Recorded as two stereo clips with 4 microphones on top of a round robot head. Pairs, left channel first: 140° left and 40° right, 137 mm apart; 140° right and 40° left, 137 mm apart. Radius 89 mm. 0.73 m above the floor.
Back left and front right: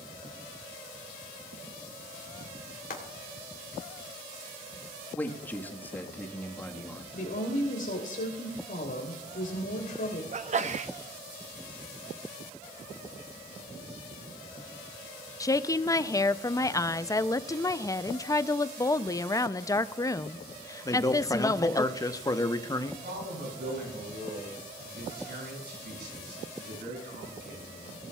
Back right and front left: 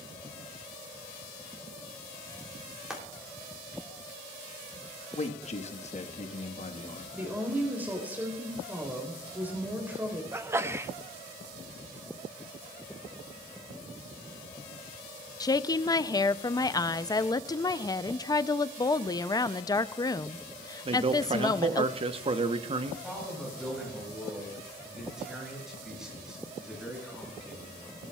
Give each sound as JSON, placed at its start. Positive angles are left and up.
{"t": 2.9, "sound": "frying", "azimuth_deg": 125, "distance_m": 3.0}
{"t": 5.1, "sound": "a man speaking", "azimuth_deg": -145, "distance_m": 1.3}
{"t": 7.1, "sound": "a woman speaking", "azimuth_deg": 115, "distance_m": 3.5}
{"t": 10.3, "sound": "a sneeze", "azimuth_deg": -30, "distance_m": 0.9}
{"t": 15.4, "sound": "a woman speaking", "azimuth_deg": -175, "distance_m": 0.5}
{"t": 20.9, "sound": "a man speaking", "azimuth_deg": 80, "distance_m": 0.9}
{"t": 23.0, "sound": "a man speaking", "azimuth_deg": -50, "distance_m": 7.0}